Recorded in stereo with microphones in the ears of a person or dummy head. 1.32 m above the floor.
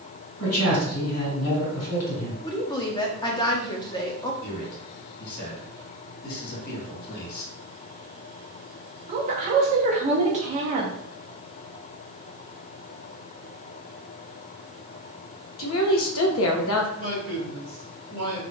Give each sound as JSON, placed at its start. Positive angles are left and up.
{"t": 0.4, "sound": "a man speaking", "side_deg": 80, "distance_m": 2.0}
{"t": 2.4, "sound": "a woman speaking", "side_deg": 15, "distance_m": 0.6}
{"t": 4.4, "sound": "a man speaking", "side_deg": 55, "distance_m": 1.3}
{"t": 9.1, "sound": "a woman speaking", "side_deg": -35, "distance_m": 1.0}
{"t": 15.6, "sound": "a woman speaking", "side_deg": 75, "distance_m": 0.8}
{"t": 17.0, "sound": "a man speaking", "side_deg": -60, "distance_m": 1.9}